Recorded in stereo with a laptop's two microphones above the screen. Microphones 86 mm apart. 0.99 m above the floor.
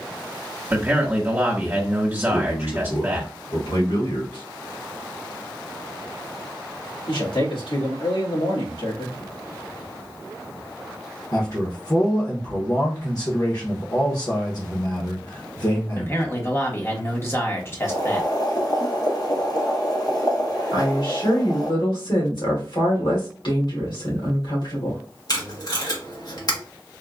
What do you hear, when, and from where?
0.7 s a man speaking: 25° right (ahead or behind), 1.3 m
2.3 s a man speaking: 65° left (ahead or behind), 1.8 m
7.1 s a man speaking: 65° left (ahead or behind), 1.8 m
11.3 s a man speaking: 45° left (ahead or behind), 0.8 m
15.9 s a man speaking: 30° left (ahead or behind), 1.2 m
17.8 s boiling: 45° left (ahead or behind), 0.9 m
20.7 s a woman speaking: 65° left (ahead or behind), 1.8 m
25.3 s tape being pulled: 50° left (ahead or behind), 1.3 m